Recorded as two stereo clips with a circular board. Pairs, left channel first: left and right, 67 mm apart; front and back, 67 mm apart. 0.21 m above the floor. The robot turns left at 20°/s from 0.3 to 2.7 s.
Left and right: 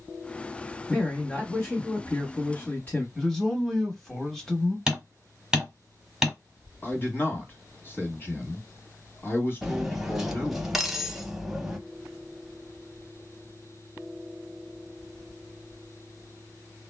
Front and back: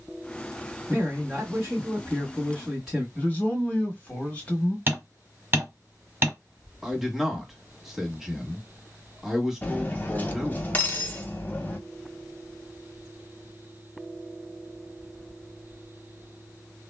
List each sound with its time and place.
0.9 s a man speaking: 145° left, 1.1 m; by 3.0 s 105° left, 1.1 m
3.1 s a man speaking: 25° left, 1.1 m
4.9 s hammering: 165° right, 1.2 m
6.8 s a man speaking: 95° left, 1.1 m
9.6 s cutlery clinking: 10° right, 0.7 m